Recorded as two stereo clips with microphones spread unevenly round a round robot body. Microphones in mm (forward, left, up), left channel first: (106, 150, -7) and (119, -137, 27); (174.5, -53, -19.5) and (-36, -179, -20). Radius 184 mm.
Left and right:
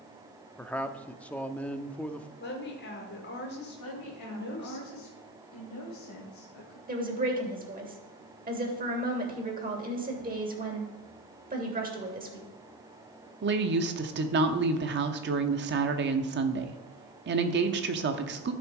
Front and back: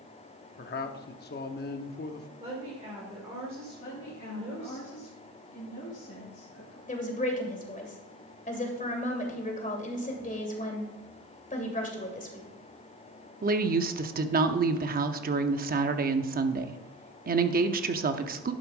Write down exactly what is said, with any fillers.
Perhaps it saw men for the... Let me add that ours is, let me add that ours is in no sense... There was a break in his voice, as if for a moment he recalled innocent days when... But he brushed away the sweep. Lady Eustace did not leave the house during the Saturday and Sunday, and engaged herself exclusively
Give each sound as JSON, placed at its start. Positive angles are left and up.
{"t": 0.6, "sound": "a man speaking", "azimuth_deg": 20, "distance_m": 0.8}
{"t": 2.4, "sound": "a woman speaking", "azimuth_deg": 140, "distance_m": 1.6}
{"t": 3.8, "sound": "a woman speaking", "azimuth_deg": 90, "distance_m": 2.5}
{"t": 6.9, "sound": "a woman speaking", "azimuth_deg": -25, "distance_m": 2.5}
{"t": 13.4, "sound": "a woman speaking", "azimuth_deg": -130, "distance_m": 0.7}